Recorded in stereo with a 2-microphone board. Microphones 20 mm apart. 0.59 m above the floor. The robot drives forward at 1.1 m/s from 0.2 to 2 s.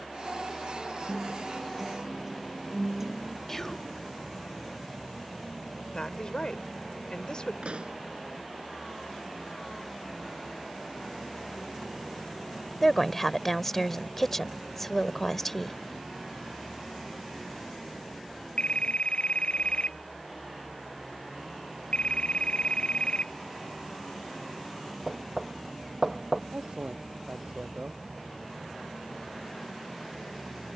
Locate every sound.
1.1 s a guitar: 20° right (ahead or behind); by 3.4 s 15° right (ahead or behind)
3.5 s whispering: 15° left (ahead or behind)
5.9 s a woman speaking: 45° left (ahead or behind)
7.6 s a pop: 70° right (ahead or behind)
12.8 s a woman speaking: 15° left (ahead or behind)
18.6 s a phone ringing: 65° left (ahead or behind)
25.1 s knocking: 20° right (ahead or behind)
26.5 s a man speaking: 85° right